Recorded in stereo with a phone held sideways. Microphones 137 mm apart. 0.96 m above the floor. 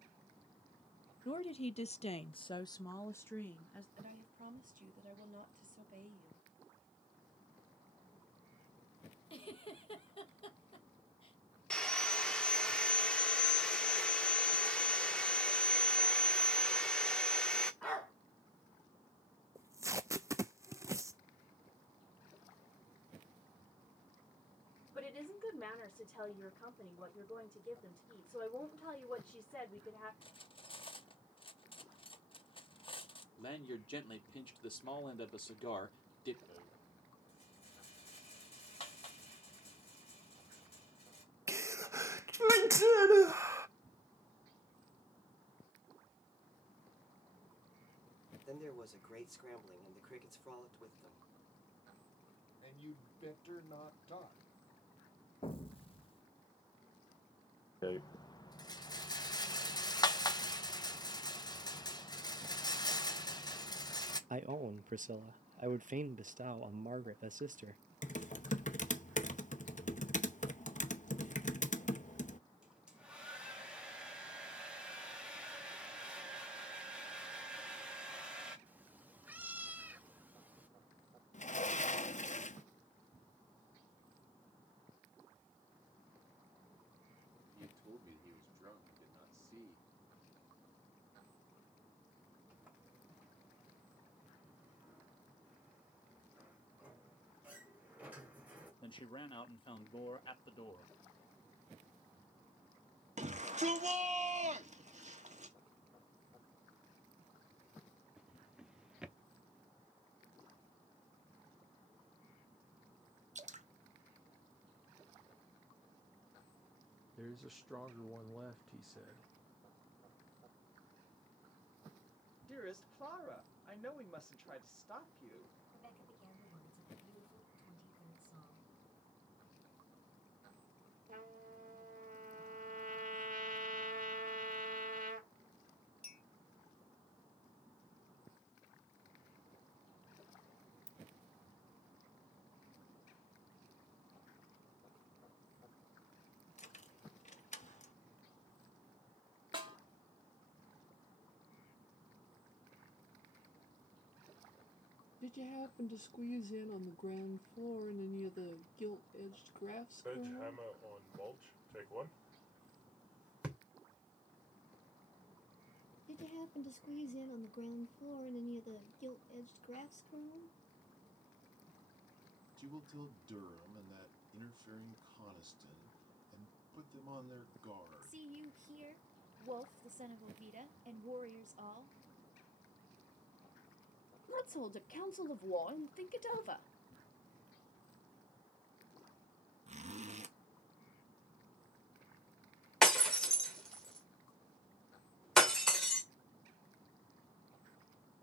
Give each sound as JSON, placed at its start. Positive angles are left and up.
{"t": 1.2, "sound": "a woman speaking", "side_deg": 40, "distance_m": 0.8}
{"t": 4.0, "sound": "a woman speaking", "side_deg": -75, "distance_m": 1.9}
{"t": 9.3, "sound": "a giggle", "side_deg": 40, "distance_m": 1.1}
{"t": 11.7, "sound": "sawing", "side_deg": 5, "distance_m": 1.2}
{"t": 17.8, "sound": "a dog barking", "side_deg": 5, "distance_m": 3.5}
{"t": 19.6, "sound": "tape being pulled", "side_deg": -20, "distance_m": 0.5}
{"t": 24.9, "sound": "a woman speaking", "side_deg": 5, "distance_m": 3.0}
{"t": 30.2, "sound": "cutlery clinking", "side_deg": 40, "distance_m": 0.6}
{"t": 33.4, "sound": "a man speaking", "side_deg": 40, "distance_m": 1.9}
{"t": 36.5, "sound": "a rattle", "side_deg": 45, "distance_m": 2.0}
{"t": 41.5, "sound": "a sneeze", "side_deg": -20, "distance_m": 0.5}
{"t": 48.5, "sound": "a man speaking", "side_deg": 0, "distance_m": 3.0}
{"t": 52.6, "sound": "a man speaking", "side_deg": 40, "distance_m": 2.5}
{"t": 55.4, "sound": "an explosion", "side_deg": 40, "distance_m": 0.9}
{"t": 57.8, "sound": "a rattle", "side_deg": 30, "distance_m": 0.7}
{"t": 64.3, "sound": "a man speaking", "side_deg": -70, "distance_m": 0.6}
{"t": 68.0, "sound": "typing on a keyboard", "side_deg": 65, "distance_m": 0.7}
{"t": 72.6, "sound": "a hair dryer", "side_deg": -10, "distance_m": 1.9}
{"t": 78.7, "sound": "a cat meowing", "side_deg": -10, "distance_m": 0.5}
{"t": 81.3, "sound": "a sliding door", "side_deg": 60, "distance_m": 0.5}
{"t": 87.5, "sound": "a man speaking", "side_deg": -25, "distance_m": 2.0}
{"t": 92.5, "sound": "a sliding door", "side_deg": -10, "distance_m": 3.0}
{"t": 98.8, "sound": "a man speaking", "side_deg": 35, "distance_m": 1.3}
{"t": 103.2, "sound": "a shout", "side_deg": -60, "distance_m": 1.4}
{"t": 108.2, "sound": "a drawer", "side_deg": -5, "distance_m": 0.7}
{"t": 113.3, "sound": "dripping", "side_deg": -60, "distance_m": 0.7}
{"t": 117.2, "sound": "a man speaking", "side_deg": 0, "distance_m": 0.8}
{"t": 122.5, "sound": "a woman speaking", "side_deg": 5, "distance_m": 2.0}
{"t": 125.7, "sound": "a woman speaking", "side_deg": -5, "distance_m": 4.0}
{"t": 131.1, "sound": "a trumpet", "side_deg": -80, "distance_m": 1.7}
{"t": 136.0, "sound": "a clink", "side_deg": 45, "distance_m": 2.5}
{"t": 140.9, "sound": "a ringtone", "side_deg": 20, "distance_m": 0.9}
{"t": 146.6, "sound": "keys jangling", "side_deg": 60, "distance_m": 0.9}
{"t": 149.5, "sound": "a snare drum", "side_deg": -35, "distance_m": 2.0}
{"t": 155.2, "sound": "a woman speaking", "side_deg": 60, "distance_m": 1.1}
{"t": 160.1, "sound": "hammering", "side_deg": -10, "distance_m": 3.0}
{"t": 166.1, "sound": "a woman speaking", "side_deg": 60, "distance_m": 0.9}
{"t": 172.6, "sound": "a man speaking", "side_deg": -35, "distance_m": 2.5}
{"t": 178.0, "sound": "a woman speaking", "side_deg": -65, "distance_m": 1.3}
{"t": 184.3, "sound": "a woman speaking", "side_deg": 75, "distance_m": 1.1}
{"t": 189.7, "sound": "a zipper", "side_deg": -55, "distance_m": 0.8}
{"t": 192.8, "sound": "breaking glass", "side_deg": 5, "distance_m": 2.0}